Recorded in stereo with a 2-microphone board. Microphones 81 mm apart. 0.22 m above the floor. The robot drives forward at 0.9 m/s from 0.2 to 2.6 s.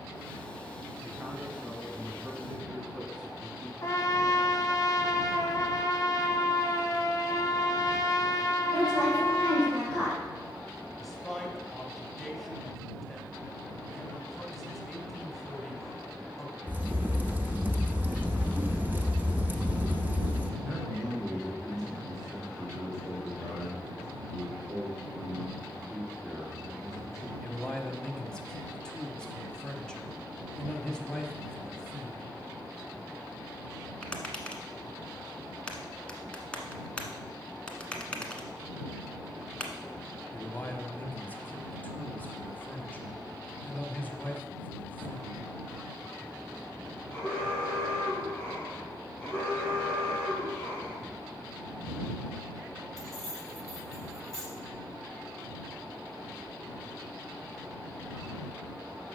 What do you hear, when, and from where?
1.0 s a man speaking: 15° right (ahead or behind), 1.4 m; by 3.7 s 10° right (ahead or behind), 2.5 m
3.8 s a trumpet: 45° left (ahead or behind), 0.7 m
8.7 s a woman speaking: 35° right (ahead or behind), 4 m
11.0 s a man speaking: centre (ahead or behind), 1.5 m
16.7 s a crack: 25° right (ahead or behind), 0.9 m
20.6 s a man speaking: centre (ahead or behind), 3 m
27.4 s a man speaking: 10° left (ahead or behind), 1.0 m
34.0 s tapping: 15° left (ahead or behind), 1.1 m
40.3 s a man speaking: 20° left (ahead or behind), 1.0 m
47.1 s an alarm: 15° left (ahead or behind), 3 m
53.0 s keys jangling: 5° left (ahead or behind), 4 m